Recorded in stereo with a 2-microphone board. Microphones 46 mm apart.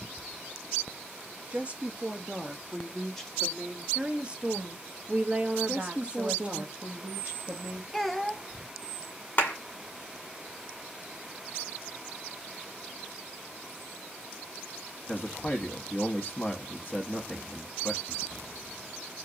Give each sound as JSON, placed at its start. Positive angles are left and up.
{"t": 1.5, "sound": "a woman speaking", "side_deg": -30, "distance_m": 0.9}
{"t": 3.9, "sound": "a woman speaking", "side_deg": -25, "distance_m": 0.8}
{"t": 5.7, "sound": "a woman speaking", "side_deg": -25, "distance_m": 1.1}
{"t": 7.9, "sound": "a child speaking", "side_deg": 5, "distance_m": 0.7}
{"t": 9.4, "sound": "a clap", "side_deg": 35, "distance_m": 2.0}
{"t": 15.1, "sound": "a man speaking", "side_deg": 30, "distance_m": 0.7}